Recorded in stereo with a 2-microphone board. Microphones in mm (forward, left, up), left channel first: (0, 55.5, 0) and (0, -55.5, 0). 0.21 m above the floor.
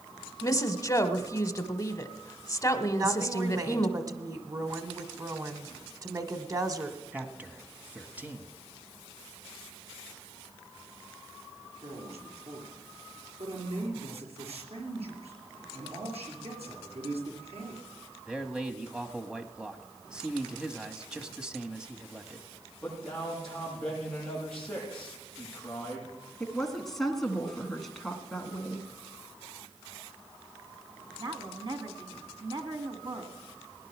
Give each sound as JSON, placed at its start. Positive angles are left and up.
{"t": 0.4, "sound": "a woman speaking", "side_deg": 30, "distance_m": 1.0}
{"t": 2.9, "sound": "a woman speaking", "side_deg": -35, "distance_m": 1.2}
{"t": 7.1, "sound": "a man speaking", "side_deg": -15, "distance_m": 1.3}
{"t": 11.8, "sound": "a man speaking", "side_deg": -70, "distance_m": 4.5}
{"t": 18.3, "sound": "a man speaking", "side_deg": -10, "distance_m": 1.0}
{"t": 22.8, "sound": "a man speaking", "side_deg": 5, "distance_m": 8.0}
{"t": 26.4, "sound": "a woman speaking", "side_deg": 0, "distance_m": 2.0}
{"t": 31.2, "sound": "a woman speaking", "side_deg": -40, "distance_m": 1.7}